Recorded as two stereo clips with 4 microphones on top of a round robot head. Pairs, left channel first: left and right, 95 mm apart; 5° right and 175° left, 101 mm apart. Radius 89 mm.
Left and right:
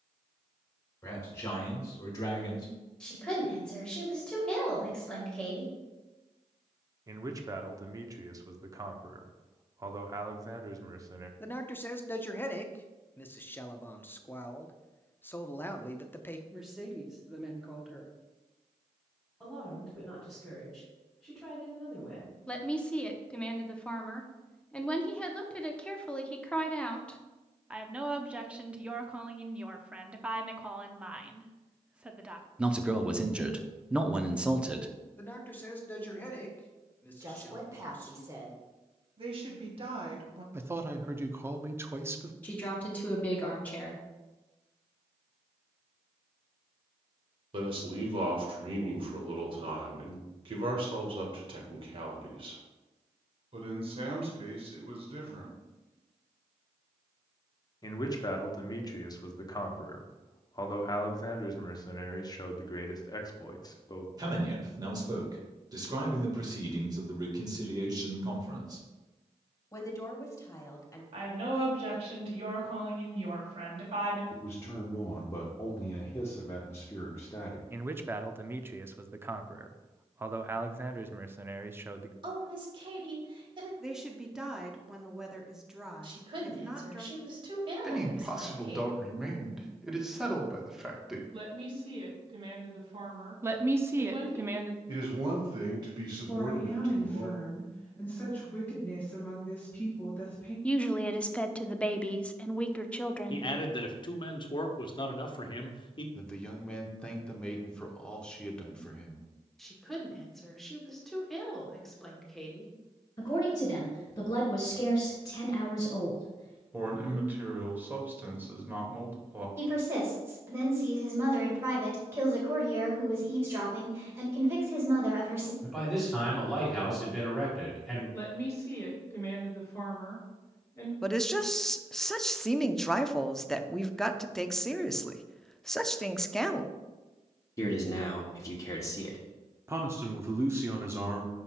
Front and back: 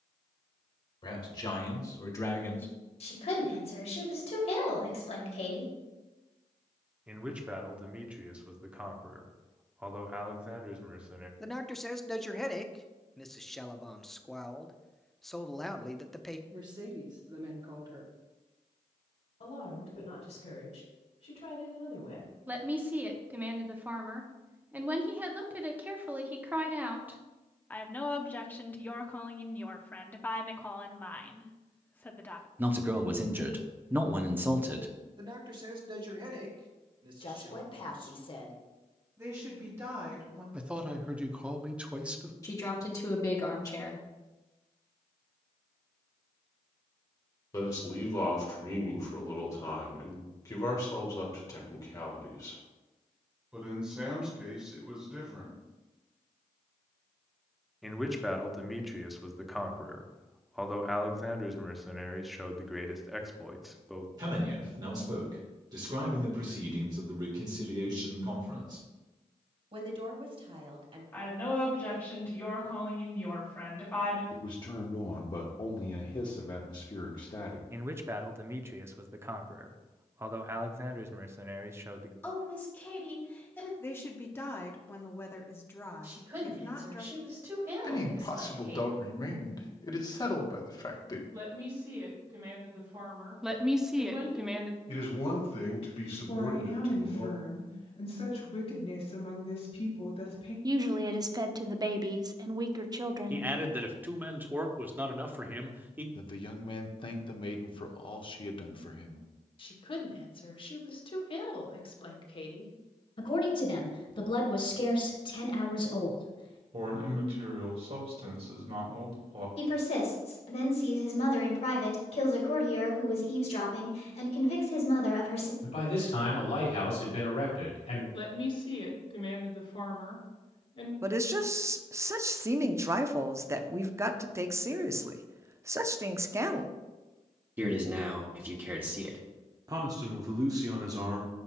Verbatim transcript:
Perhaps giants or dragons? She couldn't answer. She was too ill, explained Katie. In which battle Demetrius was the conqueror, although Alexander's mercenary The doctor says, "Does your head ache?" Missus Schallibaum squalled, so loudly that the paper Mercedes, the men called her. Alarmed, but not discouraged, she tried it another way. Let me see it, demanded the farmer, and when he had looked at it carefully, he cried out. I have no objection to your calling in your friend, if I may call in mine, said the doctor. Not a girl was injured, not one insulted. The doctor says, "Does your head ache?" Missus Just when Schallibaum Patsy said, They should be dyed one. I thought I heard you call me twice before. She dropped into a big armchair. Let us leave off dreaming for a little time and give ourselves up to technicalities. But in Sam's case, it was different. in which battle Demetrius was the conqueror, although Alexander's mercenaries showed the greatest exploits, both Kamenev now spoke, describing the proceedings of the Reconciliation Conference. When the door was tiled and I have no objection to your calling in your friend, if I may. It was turned on, but only a hiss of atmospheric static. In which battle Demetrius was the conqueror, although Alexander's mercenaries showed the Oh, Miss Katie, it They should be dyed when the weather is dry. She couldn't if not answer. Dry- she was too ill. Any possible Katie. doubt remained. It is settled by the fact that Let me see it, demanded the farmer. Let me see it, he... demanded. It is one thing to be subordinate to a firm, and such wickedness among this people doth pay. Usually it is fed to the babies and weaker children. He added that if two men's work was not enough for him, he... That the young man thanked the maiden for all she had done for him. She couldn't answer. She was too ill, explained Katie. According to them, the blood was scarce ten hours old. For an immaterial substance is not multiplied. He persists, then sees his mother in private, kills a courtier who was eavesdropping, and convicts his mother of her sin. By this time, a lighthouse had been erected, and... Let me see it, demanded the farmer. And... But it's just such seeming trifles that we've got to take seriously. Such things can... Here it is now, if you care to see it. Palmerston, with Lucy on his arm,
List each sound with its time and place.
1.0 s a man speaking: 25° left, 2 m; by 2.7 s 60° left, 1.7 m
3.0 s a woman speaking: 10° left, 2 m
7.1 s a man speaking: 110° right, 1.1 m
11.4 s a man speaking: 80° left, 0.7 m
16.5 s a woman speaking: 175° right, 1.4 m
19.4 s a woman speaking: 5° left, 3.5 m
22.5 s a woman speaking: 145° left, 1.1 m
27.7 s a woman speaking: 35° right, 0.8 m
32.6 s a man speaking: 150° right, 0.9 m
35.2 s a man speaking: 155° left, 2 m
37.2 s a woman speaking: 30° right, 1.6 m
39.2 s a woman speaking: 115° right, 2.5 m
40.5 s a man speaking: 120° right, 0.9 m
42.4 s a woman speaking: 25° left, 1.4 m
47.5 s a man speaking: 60° right, 2 m
53.5 s a man speaking: 100° right, 1.8 m
57.8 s a man speaking: 90° left, 1.2 m
64.2 s a man speaking: 135° right, 2 m
69.7 s a woman speaking: 145° left, 2.5 m
71.1 s a woman speaking: 70° right, 3 m
74.3 s a man speaking: 30° left, 1.1 m
77.7 s a man speaking: 140° right, 0.8 m
82.2 s a woman speaking: 70° right, 2 m
83.8 s a woman speaking: 15° right, 0.9 m
86.0 s a woman speaking: 120° right, 3.5 m
87.8 s a man speaking: 10° right, 1.5 m
91.3 s a woman speaking: 125° right, 4 m
93.4 s a woman speaking: 105° right, 0.8 m
94.9 s a man speaking: 40° right, 2.5 m
96.3 s a woman speaking: 15° left, 3.5 m
100.6 s a woman speaking: 160° left, 0.8 m
103.3 s a man speaking: 110° left, 1.2 m
106.2 s a man speaking: 10° left, 1.1 m
109.6 s a woman speaking: 5° left, 1.5 m
113.2 s a woman speaking: 35° left, 2 m
116.7 s a man speaking: 160° right, 2.5 m
119.6 s a woman speaking: 25° right, 2.5 m
125.6 s a man speaking: straight ahead, 3.5 m
128.1 s a woman speaking: 25° left, 2.5 m
131.0 s a woman speaking: 170° left, 0.7 m
137.6 s a man speaking: 120° left, 1.2 m
139.7 s a man speaking: 145° right, 1.0 m